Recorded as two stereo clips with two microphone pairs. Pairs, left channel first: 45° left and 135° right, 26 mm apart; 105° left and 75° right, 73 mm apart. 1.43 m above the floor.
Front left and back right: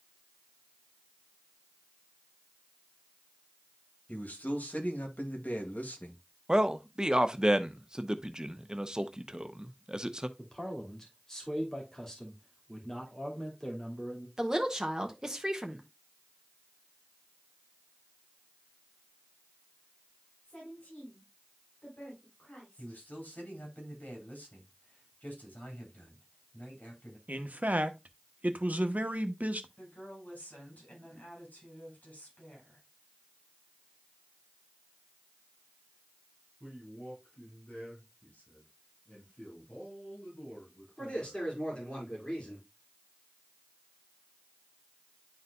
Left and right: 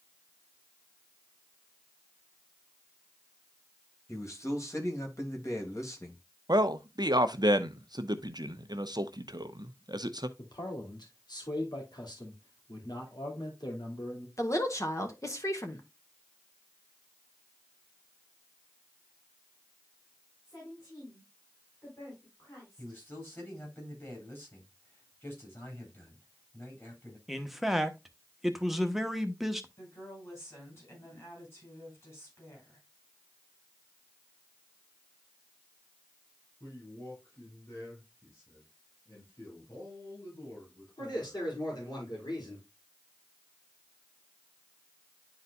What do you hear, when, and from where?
4.1 s a man speaking: 60° left, 1.9 m
6.5 s a man speaking: 75° right, 0.8 m
10.4 s a man speaking: 115° left, 2.5 m
14.4 s a woman speaking: 150° left, 1.4 m
20.4 s a woman speaking: 65° left, 5.5 m
22.8 s a man speaking: 50° left, 3.5 m
27.3 s a man speaking: 160° right, 0.9 m
29.8 s a woman speaking: 55° left, 5.5 m
36.6 s a man speaking: 55° left, 7 m
41.0 s a man speaking: 85° left, 4.5 m